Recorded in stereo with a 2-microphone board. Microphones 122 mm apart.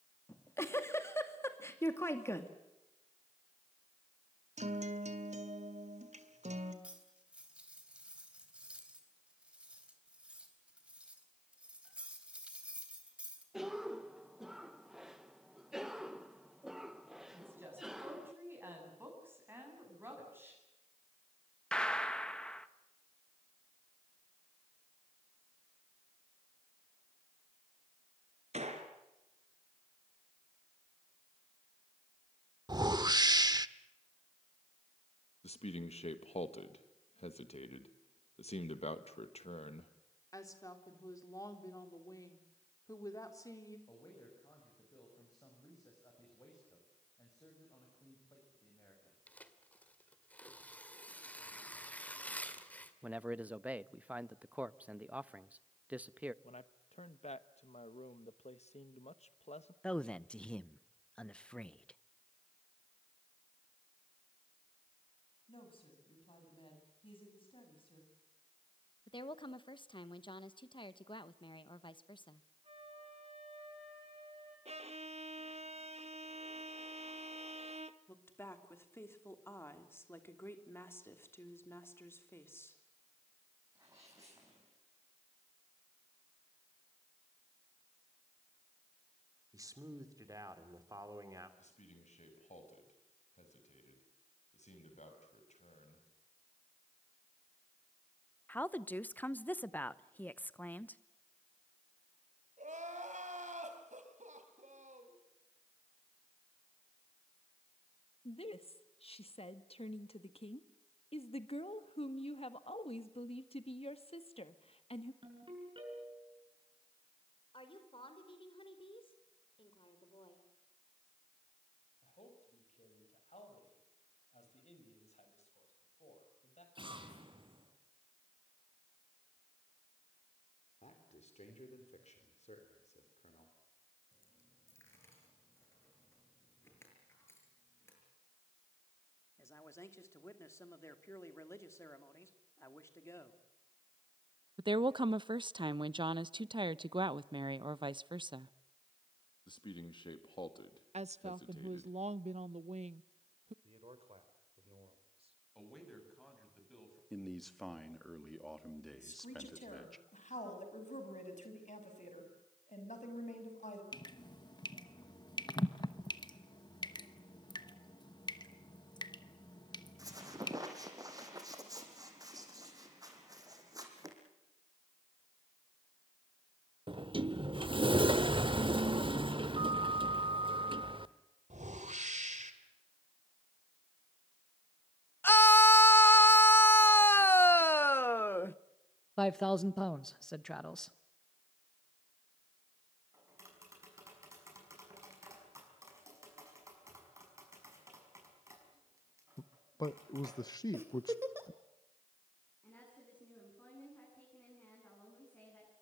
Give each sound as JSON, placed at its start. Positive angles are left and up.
{"t": 0.3, "sound": "a giggle", "side_deg": 20, "distance_m": 2.0}
{"t": 4.6, "sound": "a guitar", "side_deg": -75, "distance_m": 2.0}
{"t": 6.8, "sound": "cutlery clinking", "side_deg": -10, "distance_m": 3.5}
{"t": 13.5, "sound": "a cough", "side_deg": -5, "distance_m": 0.9}
{"t": 17.3, "sound": "a woman speaking", "side_deg": -20, "distance_m": 8.5}
{"t": 21.7, "sound": "a gunshot", "side_deg": 5, "distance_m": 1.3}
{"t": 28.5, "sound": "a gunshot", "side_deg": -65, "distance_m": 3.0}
{"t": 32.7, "sound": "a whoosh", "side_deg": -35, "distance_m": 0.8}
{"t": 35.4, "sound": "a man speaking", "side_deg": 60, "distance_m": 1.4}
{"t": 40.3, "sound": "a woman speaking", "side_deg": 30, "distance_m": 3.5}
{"t": 43.9, "sound": "a man speaking", "side_deg": 30, "distance_m": 6.5}
{"t": 49.3, "sound": "tearing paper", "side_deg": 15, "distance_m": 2.0}
{"t": 53.0, "sound": "a man speaking", "side_deg": -10, "distance_m": 0.7}
{"t": 56.4, "sound": "a man speaking", "side_deg": 65, "distance_m": 1.0}
{"t": 59.8, "sound": "a man speaking", "side_deg": 10, "distance_m": 0.6}
{"t": 65.5, "sound": "a woman speaking", "side_deg": 45, "distance_m": 8.5}
{"t": 69.1, "sound": "a woman speaking", "side_deg": 40, "distance_m": 1.2}
{"t": 72.6, "sound": "a flute", "side_deg": -55, "distance_m": 6.0}
{"t": 74.7, "sound": "a violin", "side_deg": -60, "distance_m": 1.1}
{"t": 78.1, "sound": "a woman speaking", "side_deg": 20, "distance_m": 3.0}
{"t": 83.8, "sound": "a sneeze", "side_deg": -30, "distance_m": 5.5}
{"t": 89.5, "sound": "a man speaking", "side_deg": -30, "distance_m": 2.5}
{"t": 91.6, "sound": "a man speaking", "side_deg": 75, "distance_m": 5.5}
{"t": 98.5, "sound": "a woman speaking", "side_deg": 15, "distance_m": 0.8}
{"t": 102.6, "sound": "crying", "side_deg": -85, "distance_m": 3.5}
{"t": 108.2, "sound": "a woman speaking", "side_deg": 55, "distance_m": 1.5}
{"t": 115.2, "sound": "a ringtone", "side_deg": -45, "distance_m": 6.5}
{"t": 117.5, "sound": "a woman speaking", "side_deg": 45, "distance_m": 4.0}
{"t": 122.0, "sound": "a man speaking", "side_deg": 65, "distance_m": 6.0}
{"t": 126.8, "sound": "an explosion", "side_deg": -45, "distance_m": 3.0}
{"t": 130.8, "sound": "a man speaking", "side_deg": 70, "distance_m": 3.5}
{"t": 134.1, "sound": "a dropped coin", "side_deg": 20, "distance_m": 7.0}
{"t": 139.4, "sound": "a man speaking", "side_deg": 20, "distance_m": 2.5}
{"t": 144.6, "sound": "a woman speaking", "side_deg": -40, "distance_m": 0.5}
{"t": 149.5, "sound": "a man speaking", "side_deg": 40, "distance_m": 1.3}
{"t": 150.9, "sound": "a woman speaking", "side_deg": -65, "distance_m": 0.5}
{"t": 153.6, "sound": "a man speaking", "side_deg": -55, "distance_m": 3.0}
{"t": 155.6, "sound": "a man speaking", "side_deg": 0, "distance_m": 8.0}
{"t": 157.1, "sound": "a man speaking", "side_deg": 0, "distance_m": 1.8}
{"t": 159.0, "sound": "a woman speaking", "side_deg": 85, "distance_m": 5.5}
{"t": 163.9, "sound": "dripping", "side_deg": 35, "distance_m": 1.1}
{"t": 170.0, "sound": "a squeak", "side_deg": -30, "distance_m": 4.0}
{"t": 176.9, "sound": "a sliding door", "side_deg": -45, "distance_m": 0.9}
{"t": 181.5, "sound": "a whoosh", "side_deg": -80, "distance_m": 2.5}
{"t": 185.2, "sound": "a scream", "side_deg": 15, "distance_m": 0.6}
{"t": 189.2, "sound": "a man speaking", "side_deg": 5, "distance_m": 0.6}
{"t": 193.1, "sound": "tapping", "side_deg": -25, "distance_m": 6.0}
{"t": 199.4, "sound": "a man speaking", "side_deg": 30, "distance_m": 0.6}
{"t": 200.7, "sound": "a giggle", "side_deg": -20, "distance_m": 2.0}
{"t": 202.6, "sound": "a woman speaking", "side_deg": 15, "distance_m": 9.5}